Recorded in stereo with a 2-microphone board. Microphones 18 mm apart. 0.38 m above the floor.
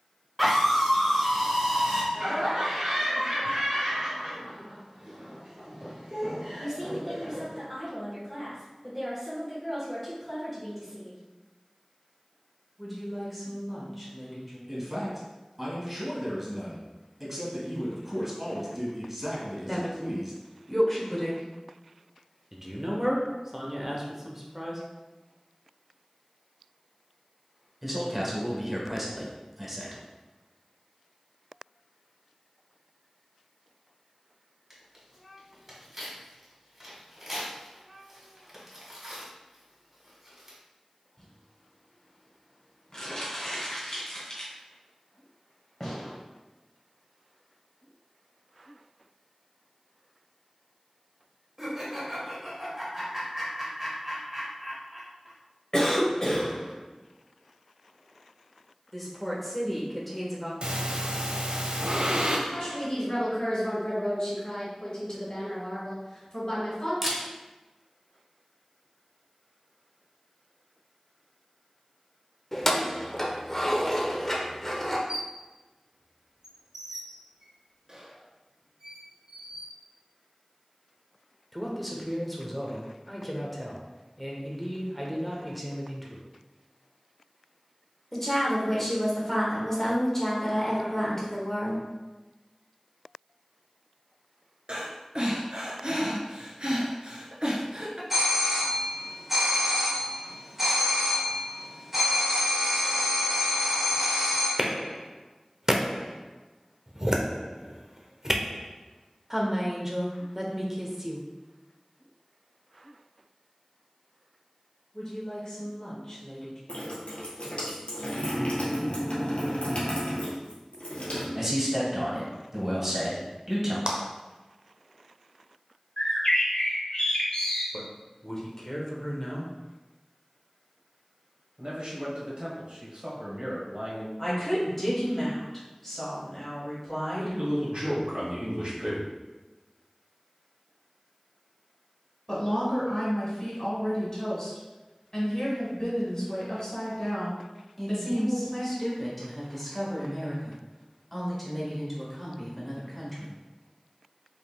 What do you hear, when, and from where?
0.4 s a scream: 5° right (ahead or behind), 2.0 m; by 2.0 s 30° right (ahead or behind), 1.4 m
2.1 s laughter: 40° right (ahead or behind), 1.3 m
6.6 s a woman speaking: 5° right (ahead or behind), 1.4 m
12.8 s a woman speaking: 5° right (ahead or behind), 1.6 m
14.7 s a man speaking: 10° right (ahead or behind), 2 m
19.7 s a woman speaking: 10° left (ahead or behind), 1.2 m
22.5 s a man speaking: 20° right (ahead or behind), 0.8 m
27.8 s a man speaking: 5° right (ahead or behind), 1.1 m
34.7 s tearing paper: 15° right (ahead or behind), 1.6 m
41.2 s crumpling: 30° left (ahead or behind), 1.6 m
45.8 s a gunshot: 15° left (ahead or behind), 1.8 m
51.6 s laughter: 20° right (ahead or behind), 1.2 m
55.7 s a cough: 35° left (ahead or behind), 2.0 m
58.9 s a woman speaking: 5° left (ahead or behind), 1.1 m
60.6 s breathing: 65° right (ahead or behind), 0.6 m
62.5 s a woman speaking: 45° left (ahead or behind), 2 m
67.0 s a camera shutter: 10° right (ahead or behind), 1.0 m
72.5 s keys jangling: 20° left (ahead or behind), 0.7 m
75.1 s a squeak: 35° right (ahead or behind), 1.6 m
81.5 s a man speaking: centre (ahead or behind), 0.9 m
88.1 s a woman speaking: 20° left (ahead or behind), 1.2 m
94.7 s breathing: 55° right (ahead or behind), 1.0 m
98.1 s a doorbell: 15° right (ahead or behind), 1.7 m
104.6 s a clap: 30° right (ahead or behind), 0.6 m
109.3 s a woman speaking: 15° right (ahead or behind), 0.8 m
114.9 s a woman speaking: 30° left (ahead or behind), 1.2 m
116.7 s dripping: 70° left (ahead or behind), 1.9 m
121.3 s a man speaking: 15° right (ahead or behind), 1.9 m
123.9 s a clap: 45° right (ahead or behind), 0.7 m
126.0 s a bird: 65° left (ahead or behind), 2.0 m
127.7 s a man speaking: 25° left (ahead or behind), 0.9 m
131.6 s a man speaking: 55° right (ahead or behind), 1.5 m
134.2 s a woman speaking: 10° left (ahead or behind), 2 m
137.2 s a man speaking: 65° right (ahead or behind), 1.9 m
142.3 s a woman speaking: 40° left (ahead or behind), 1.9 m
147.8 s a woman speaking: 5° left (ahead or behind), 1.3 m